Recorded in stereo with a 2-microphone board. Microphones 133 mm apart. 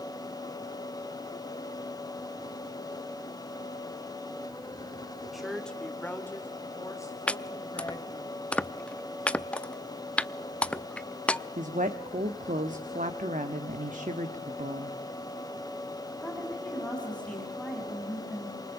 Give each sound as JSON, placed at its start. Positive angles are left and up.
{"t": 5.3, "sound": "a woman speaking", "side_deg": 0, "distance_m": 2.5}
{"t": 7.3, "sound": "chopping", "side_deg": 10, "distance_m": 0.6}
{"t": 11.6, "sound": "a woman speaking", "side_deg": -75, "distance_m": 1.5}
{"t": 16.2, "sound": "a woman speaking", "side_deg": 10, "distance_m": 8.0}